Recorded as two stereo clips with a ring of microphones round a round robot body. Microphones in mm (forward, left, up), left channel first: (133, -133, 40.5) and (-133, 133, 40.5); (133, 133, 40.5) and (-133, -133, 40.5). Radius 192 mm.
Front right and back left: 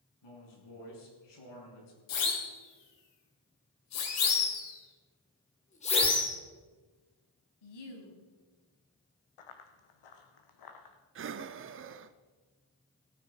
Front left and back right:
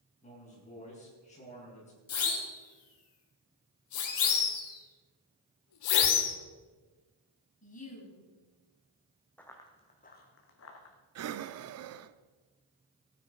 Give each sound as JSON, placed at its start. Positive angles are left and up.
{"t": 0.2, "sound": "a man speaking", "azimuth_deg": -25, "distance_m": 5.5}
{"t": 2.1, "sound": "a siren", "azimuth_deg": -10, "distance_m": 3.0}
{"t": 7.6, "sound": "a woman speaking", "azimuth_deg": -25, "distance_m": 4.0}
{"t": 9.4, "sound": "running footsteps", "azimuth_deg": -40, "distance_m": 1.7}
{"t": 11.2, "sound": "breathing", "azimuth_deg": -175, "distance_m": 0.6}